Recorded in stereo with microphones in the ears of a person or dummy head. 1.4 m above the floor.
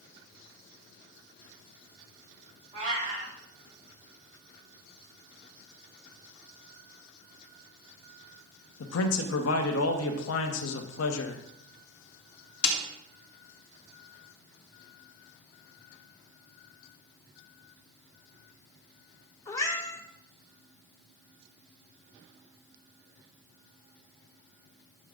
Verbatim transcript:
The prince had provided all the appliances of pleasure.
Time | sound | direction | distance
2.7 | a cat meowing | 40° right (ahead or behind) | 4.5 m
8.8 | a man speaking | 65° left (ahead or behind) | 1.2 m
12.6 | a snare drum | 55° left (ahead or behind) | 1.5 m
19.5 | a cat meowing | 20° left (ahead or behind) | 1.8 m